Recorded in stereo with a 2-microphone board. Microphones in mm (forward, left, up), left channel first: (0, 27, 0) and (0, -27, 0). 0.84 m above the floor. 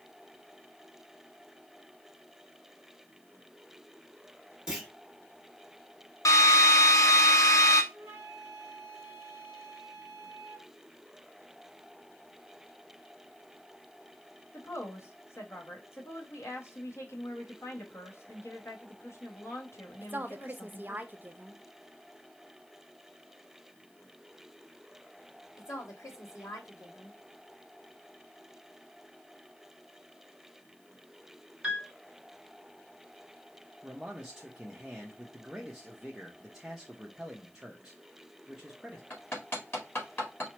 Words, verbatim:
Suppose, said Robert, suppose we asked to be taken where we could find a purse and give it back to the person it belonged to. And it's all the Christmassy I could give him. It's all the Christmassy I could give him. Romanus took in hand with the greatest of vigor the task of repelling the Turks, which his predecessor...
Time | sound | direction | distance
4.7 | a clunk | 15° right (ahead or behind) | 1.3 m
6.2 | a drill | 70° left (ahead or behind) | 0.8 m
7.9 | a flute | 30° right (ahead or behind) | 1.5 m
14.5 | a woman speaking | 60° left (ahead or behind) | 1.5 m
20.0 | a woman speaking | 35° right (ahead or behind) | 0.6 m
25.6 | a woman speaking | 70° left (ahead or behind) | 2.0 m
31.6 | a piano | 15° right (ahead or behind) | 1.4 m
33.8 | a man speaking | 10° right (ahead or behind) | 0.9 m
39.1 | hammering | 45° left (ahead or behind) | 1.8 m